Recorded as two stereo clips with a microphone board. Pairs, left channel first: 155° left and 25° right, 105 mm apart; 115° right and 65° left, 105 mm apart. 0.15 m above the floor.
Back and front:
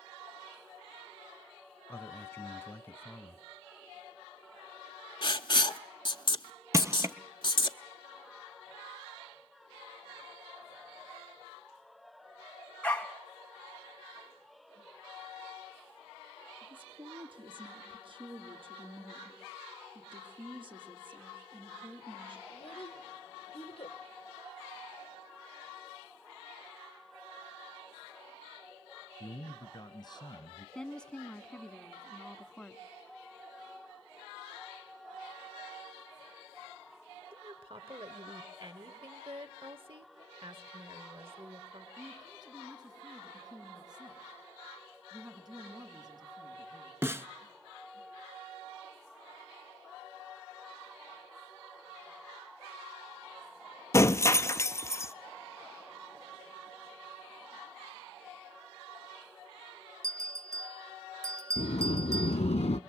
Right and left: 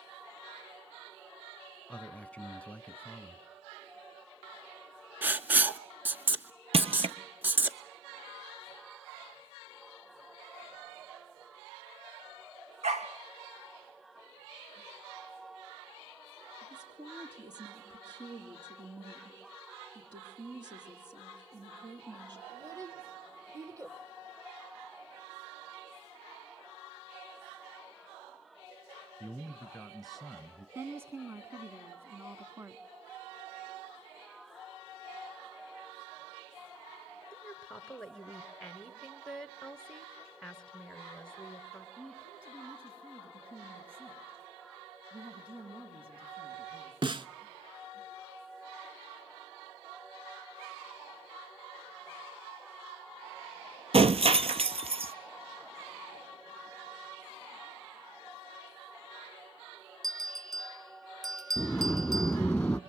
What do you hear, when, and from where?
1.9 s a man speaking: 170° right, 1.1 m
5.2 s writing: 135° left, 0.7 m
6.7 s crushing: 40° left, 1.2 m
12.8 s a dog barking: 80° left, 3 m
16.6 s a woman speaking: 20° left, 3.5 m
22.5 s a child speaking: 125° left, 4 m
29.2 s a man speaking: 160° left, 1.4 m
30.8 s a woman speaking: 90° left, 1.1 m
37.3 s a woman speaking: 30° right, 1.8 m
42.0 s a woman speaking: 30° left, 6 m
47.0 s a snare drum: 40° left, 0.8 m
53.9 s breaking glass: 95° left, 0.9 m
60.0 s a bell: 30° right, 0.6 m
61.6 s a sliding door: 170° left, 1.3 m